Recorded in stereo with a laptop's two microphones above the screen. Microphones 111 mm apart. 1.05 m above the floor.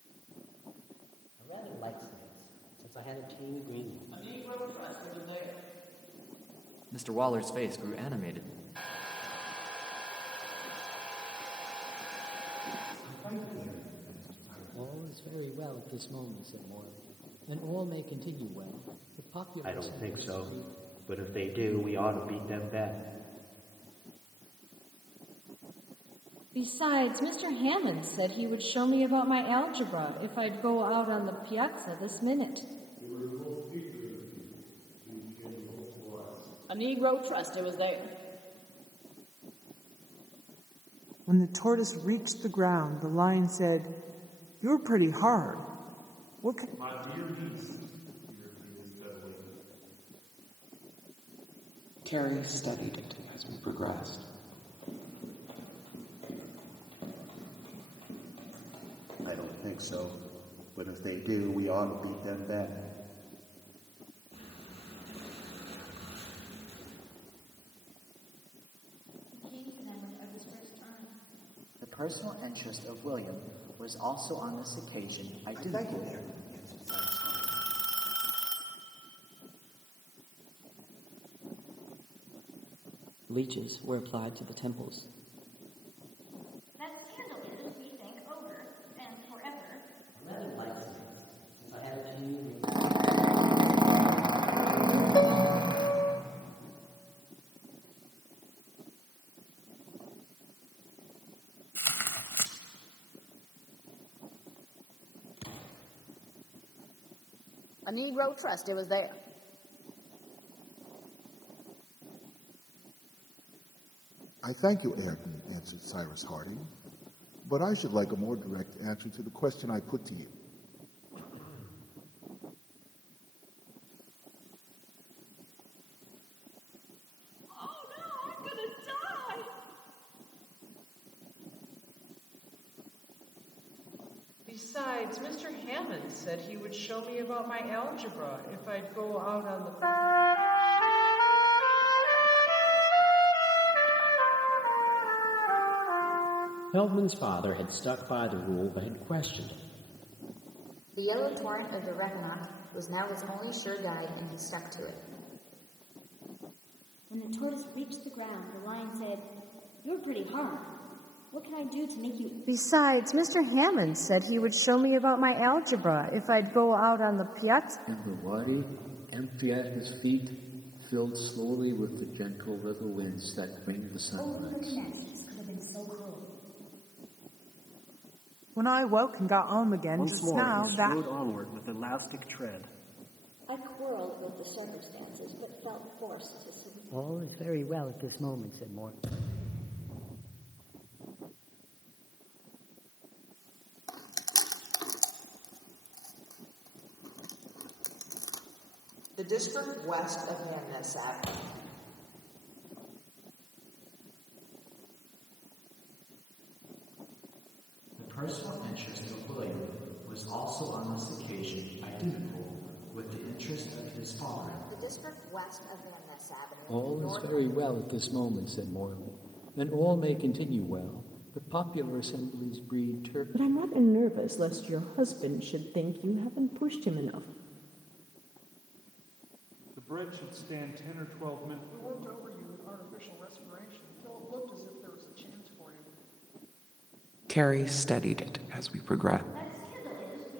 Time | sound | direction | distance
1.4 | a man speaking | 85° left | 4.5 m
4.1 | a woman speaking | 60° left (ahead or behind) | 9.5 m
6.9 | a man speaking | centre (ahead or behind) | 1.2 m
8.8 | a hair dryer | 10° right (ahead or behind) | 3.5 m
13.0 | a man speaking | 45° left (ahead or behind) | 8.5 m
14.7 | a man speaking | 50° right (ahead or behind) | 1.2 m
19.6 | a man speaking | 15° right (ahead or behind) | 3.5 m
26.6 | a woman speaking | 60° right (ahead or behind) | 1.2 m
33.0 | a man speaking | 30° left (ahead or behind) | 7 m
36.7 | a woman speaking | 65° right (ahead or behind) | 1.5 m
41.3 | a woman speaking | 35° right (ahead or behind) | 0.6 m
46.8 | a man speaking | 35° right (ahead or behind) | 8.5 m
52.0 | a woman speaking | 65° left (ahead or behind) | 2.5 m
54.5 | running footsteps | 70° left (ahead or behind) | 6.5 m
59.2 | a man speaking | 40° right (ahead or behind) | 2.5 m
64.3 | breathing | 70° left (ahead or behind) | 6 m
69.3 | a woman speaking | 50° left (ahead or behind) | 6.5 m
71.8 | a man speaking | 45° right (ahead or behind) | 1.5 m
75.5 | a man speaking | 35° left (ahead or behind) | 3 m
76.9 | a phone ringing | 10° left (ahead or behind) | 3 m
83.3 | a man speaking | 65° right (ahead or behind) | 0.7 m
86.8 | a woman speaking | 15° left (ahead or behind) | 6.5 m
90.2 | a man speaking | 75° left (ahead or behind) | 9.5 m
92.6 | a zipper | 45° right (ahead or behind) | 1.4 m
95.2 | a piano | 45° left (ahead or behind) | 1.1 m
101.8 | tearing paper | 20° left (ahead or behind) | 1.0 m
105.4 | an explosion | 75° left (ahead or behind) | 3 m
107.9 | a woman speaking | 35° left (ahead or behind) | 0.6 m
114.4 | a man speaking | 40° left (ahead or behind) | 0.8 m
121.2 | throat clearing | 75° left (ahead or behind) | 2 m
127.5 | a woman speaking | 5° left (ahead or behind) | 1.1 m
134.5 | a woman speaking | 10° left (ahead or behind) | 3.5 m
139.8 | a trumpet | 45° left (ahead or behind) | 1.4 m
146.7 | a man speaking | 60° left (ahead or behind) | 1.0 m
149.2 | a pop | 30° left (ahead or behind) | 3 m
151.0 | a woman speaking | 40° left (ahead or behind) | 3 m
157.1 | a woman speaking | 80° left | 2 m
162.5 | a woman speaking | 30° right (ahead or behind) | 0.5 m
167.9 | a man speaking | 45° right (ahead or behind) | 1.3 m
174.2 | a woman speaking | 25° left (ahead or behind) | 5.5 m
178.6 | a woman speaking | 30° right (ahead or behind) | 0.5 m
180.0 | a man speaking | 20° left (ahead or behind) | 1.4 m
183.5 | a woman speaking | 60° right (ahead or behind) | 3 m
186.9 | a man speaking | 15° left (ahead or behind) | 0.6 m
189.0 | a thud | 75° left (ahead or behind) | 6 m
193.9 | chewing | 35° left (ahead or behind) | 0.8 m
199.2 | a woman speaking | 45° right (ahead or behind) | 4.5 m
201.2 | an explosion | 80° left | 2.5 m
208.0 | a man speaking | 70° left (ahead or behind) | 8 m
214.7 | a woman speaking | 40° left (ahead or behind) | 3 m
216.7 | a man speaking | 50° left (ahead or behind) | 0.9 m
223.3 | a woman speaking | 80° right | 0.8 m
229.8 | a man speaking | 45° right (ahead or behind) | 2.5 m
231.7 | a woman speaking | 10° left (ahead or behind) | 4.5 m
237.3 | a woman speaking | centre (ahead or behind) | 1.0 m
239.3 | a woman speaking | 5° left (ahead or behind) | 6 m